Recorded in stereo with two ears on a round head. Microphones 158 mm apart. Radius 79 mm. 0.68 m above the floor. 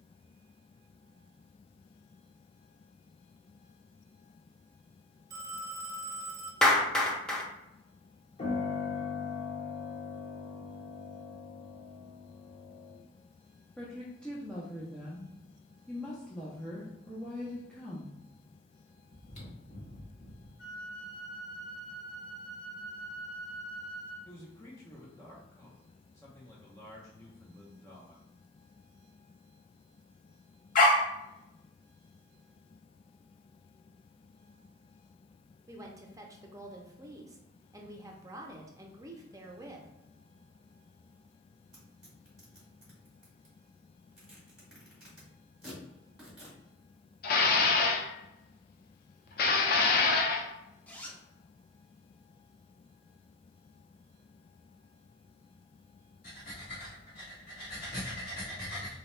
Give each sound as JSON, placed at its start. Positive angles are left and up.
{"t": 5.3, "sound": "a phone ringing", "side_deg": -20, "distance_m": 0.9}
{"t": 6.6, "sound": "a clap", "side_deg": 5, "distance_m": 0.5}
{"t": 8.4, "sound": "a piano", "side_deg": 35, "distance_m": 1.0}
{"t": 13.8, "sound": "a woman speaking", "side_deg": 5, "distance_m": 0.7}
{"t": 19.1, "sound": "chewing", "side_deg": 40, "distance_m": 1.4}
{"t": 20.6, "sound": "a flute", "side_deg": 70, "distance_m": 1.8}
{"t": 24.2, "sound": "a man speaking", "side_deg": 15, "distance_m": 0.8}
{"t": 30.8, "sound": "a dog barking", "side_deg": 50, "distance_m": 0.7}
{"t": 35.7, "sound": "a woman speaking", "side_deg": -20, "distance_m": 0.5}
{"t": 41.7, "sound": "tearing paper", "side_deg": -5, "distance_m": 1.9}
{"t": 47.2, "sound": "dishes clattering", "side_deg": 55, "distance_m": 0.6}
{"t": 50.9, "sound": "a zipper", "side_deg": 10, "distance_m": 0.6}
{"t": 56.2, "sound": "breathing", "side_deg": 45, "distance_m": 1.8}